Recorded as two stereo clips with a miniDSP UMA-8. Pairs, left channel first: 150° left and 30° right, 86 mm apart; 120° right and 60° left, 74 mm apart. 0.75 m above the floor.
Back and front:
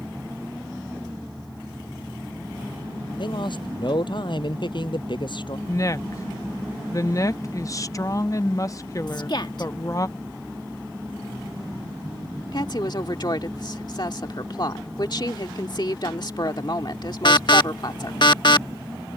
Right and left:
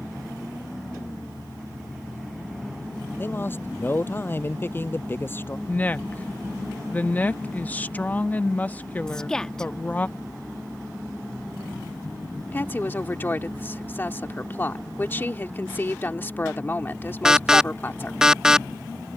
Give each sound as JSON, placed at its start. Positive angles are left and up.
{"t": 3.2, "sound": "a man speaking", "azimuth_deg": 180}
{"t": 5.7, "sound": "a woman speaking", "azimuth_deg": 180}
{"t": 9.1, "sound": "a woman speaking", "azimuth_deg": 160}
{"t": 12.5, "sound": "a woman speaking", "azimuth_deg": 180}
{"t": 17.2, "sound": "an alarm", "azimuth_deg": 140}